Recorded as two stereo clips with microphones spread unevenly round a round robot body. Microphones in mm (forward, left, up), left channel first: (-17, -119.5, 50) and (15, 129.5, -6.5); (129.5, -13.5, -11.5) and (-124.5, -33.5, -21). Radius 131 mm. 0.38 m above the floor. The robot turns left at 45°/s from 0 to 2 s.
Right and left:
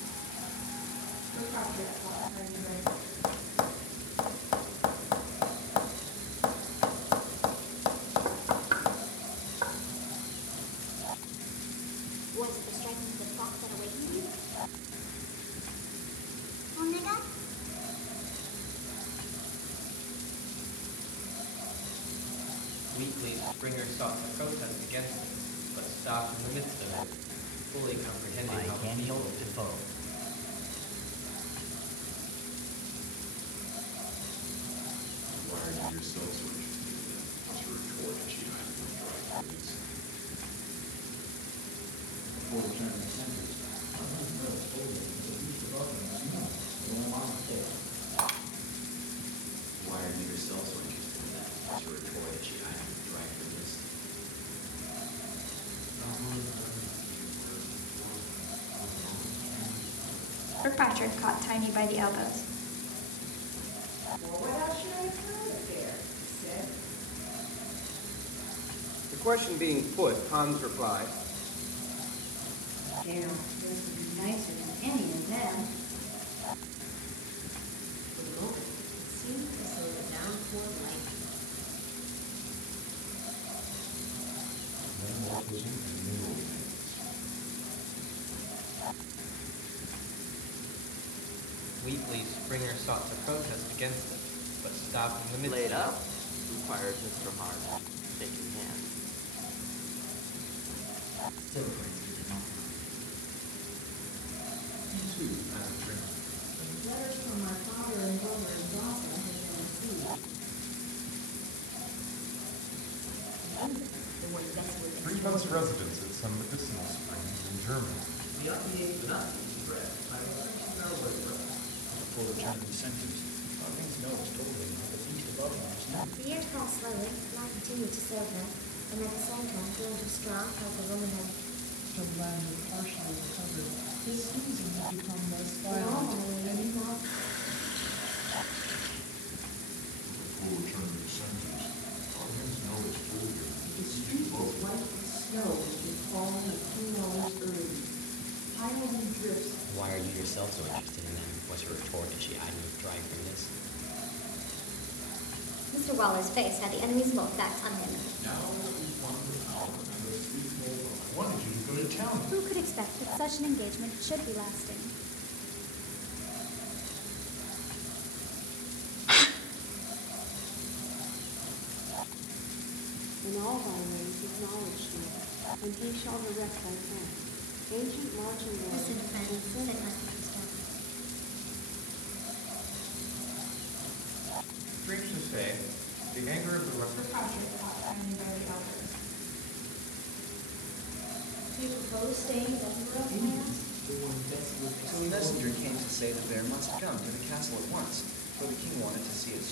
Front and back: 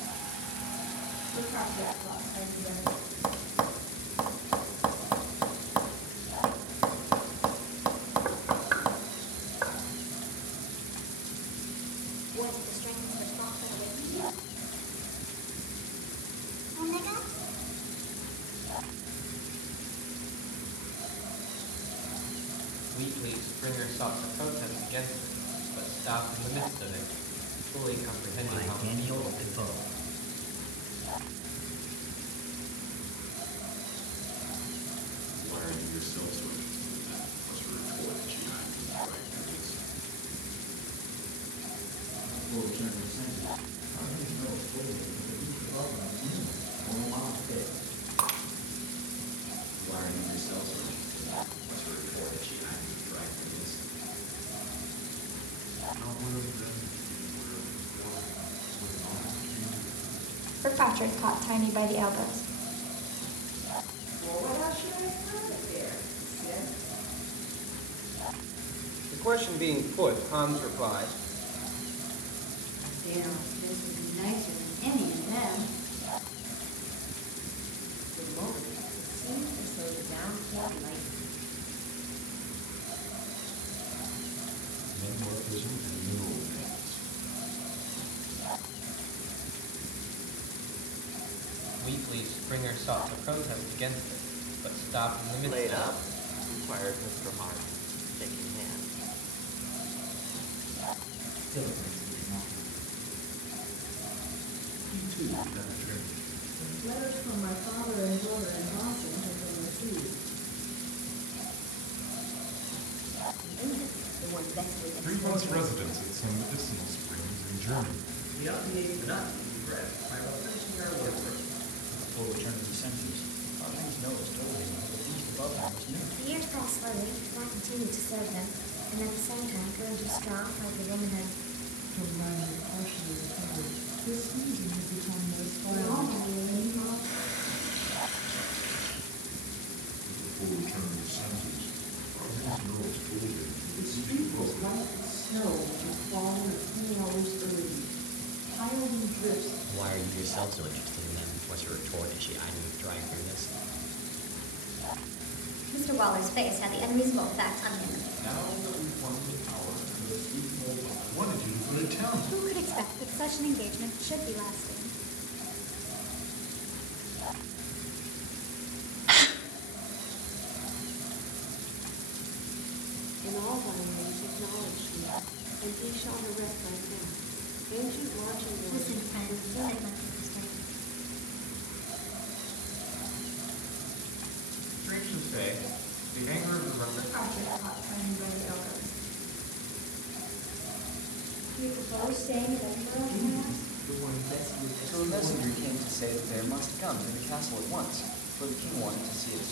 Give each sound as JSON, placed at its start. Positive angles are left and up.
{"t": 1.4, "sound": "a woman speaking", "azimuth_deg": 20, "distance_m": 4.5}
{"t": 2.9, "sound": "tapping", "azimuth_deg": -90, "distance_m": 0.8}
{"t": 8.2, "sound": "knocking", "azimuth_deg": 100, "distance_m": 1.1}
{"t": 12.3, "sound": "a woman speaking", "azimuth_deg": -35, "distance_m": 1.2}
{"t": 16.8, "sound": "a woman speaking", "azimuth_deg": -135, "distance_m": 0.9}
{"t": 22.9, "sound": "a man speaking", "azimuth_deg": 70, "distance_m": 1.9}
{"t": 28.5, "sound": "a man speaking", "azimuth_deg": 150, "distance_m": 1.3}
{"t": 35.4, "sound": "a man speaking", "azimuth_deg": 45, "distance_m": 3.5}
{"t": 42.2, "sound": "a man speaking", "azimuth_deg": 15, "distance_m": 3.0}
{"t": 48.2, "sound": "breaking glass", "azimuth_deg": 125, "distance_m": 1.2}
{"t": 49.8, "sound": "a man speaking", "azimuth_deg": 55, "distance_m": 4.5}
{"t": 56.0, "sound": "a man speaking", "azimuth_deg": 35, "distance_m": 3.5}
{"t": 60.6, "sound": "a woman speaking", "azimuth_deg": -125, "distance_m": 0.9}
{"t": 64.2, "sound": "a woman speaking", "azimuth_deg": 45, "distance_m": 4.0}
{"t": 69.1, "sound": "a man speaking", "azimuth_deg": 120, "distance_m": 1.0}
{"t": 72.8, "sound": "a woman speaking", "azimuth_deg": 30, "distance_m": 4.5}
{"t": 78.2, "sound": "a woman speaking", "azimuth_deg": 80, "distance_m": 1.5}
{"t": 84.9, "sound": "a man speaking", "azimuth_deg": 120, "distance_m": 2.5}
{"t": 91.8, "sound": "a man speaking", "azimuth_deg": 120, "distance_m": 1.4}
{"t": 95.4, "sound": "a woman speaking", "azimuth_deg": 115, "distance_m": 0.9}
{"t": 101.4, "sound": "a man speaking", "azimuth_deg": -50, "distance_m": 2.0}
{"t": 104.9, "sound": "a man speaking", "azimuth_deg": 65, "distance_m": 3.5}
{"t": 106.8, "sound": "a woman speaking", "azimuth_deg": -60, "distance_m": 3.5}
{"t": 113.4, "sound": "a woman speaking", "azimuth_deg": 80, "distance_m": 1.4}
{"t": 115.0, "sound": "a man speaking", "azimuth_deg": 140, "distance_m": 1.4}
{"t": 118.3, "sound": "a man speaking", "azimuth_deg": -40, "distance_m": 5.5}
{"t": 121.9, "sound": "a man speaking", "azimuth_deg": 60, "distance_m": 1.6}
{"t": 126.2, "sound": "a woman speaking", "azimuth_deg": 145, "distance_m": 2.0}
{"t": 131.9, "sound": "a woman speaking", "azimuth_deg": 130, "distance_m": 2.0}
{"t": 135.7, "sound": "a woman speaking", "azimuth_deg": 0, "distance_m": 1.8}
{"t": 137.0, "sound": "a running tap", "azimuth_deg": -60, "distance_m": 3.5}
{"t": 140.1, "sound": "a man speaking", "azimuth_deg": -25, "distance_m": 3.0}
{"t": 143.8, "sound": "a woman speaking", "azimuth_deg": -20, "distance_m": 4.0}
{"t": 149.7, "sound": "a man speaking", "azimuth_deg": -160, "distance_m": 0.9}
{"t": 155.7, "sound": "a woman speaking", "azimuth_deg": -25, "distance_m": 1.5}
{"t": 158.2, "sound": "a man speaking", "azimuth_deg": 80, "distance_m": 2.0}
{"t": 161.0, "sound": "a man speaking", "azimuth_deg": -30, "distance_m": 3.0}
{"t": 162.3, "sound": "a woman speaking", "azimuth_deg": 75, "distance_m": 0.8}
{"t": 169.1, "sound": "a gasp", "azimuth_deg": 180, "distance_m": 0.5}
{"t": 173.2, "sound": "a woman speaking", "azimuth_deg": -20, "distance_m": 1.1}
{"t": 178.7, "sound": "a woman speaking", "azimuth_deg": 55, "distance_m": 1.6}
{"t": 184.8, "sound": "a man speaking", "azimuth_deg": 45, "distance_m": 1.9}
{"t": 187.0, "sound": "a woman speaking", "azimuth_deg": -30, "distance_m": 4.0}
{"t": 191.6, "sound": "a woman speaking", "azimuth_deg": 55, "distance_m": 1.7}
{"t": 192.9, "sound": "a woman speaking", "azimuth_deg": 35, "distance_m": 3.0}
{"t": 194.9, "sound": "a man speaking", "azimuth_deg": 75, "distance_m": 1.3}